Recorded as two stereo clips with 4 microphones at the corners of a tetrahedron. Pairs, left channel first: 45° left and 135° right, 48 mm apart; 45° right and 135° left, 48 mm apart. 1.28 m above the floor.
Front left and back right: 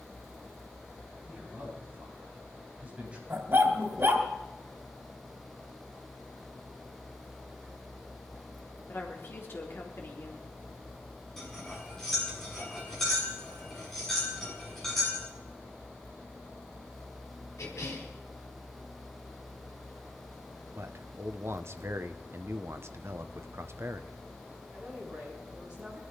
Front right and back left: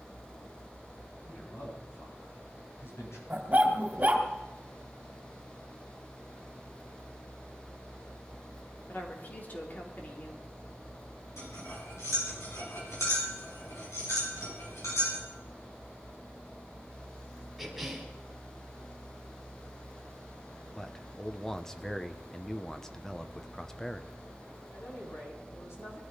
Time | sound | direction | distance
1.3 | a man speaking | 80° right | 8.5 m
3.3 | a dog barking | 170° right | 2 m
8.9 | a woman speaking | 5° left | 3.5 m
11.4 | cutlery clinking | 35° right | 7.5 m
17.6 | a cough | 45° left | 3.5 m
20.8 | a man speaking | 130° right | 1.0 m
24.7 | a woman speaking | 60° right | 9.5 m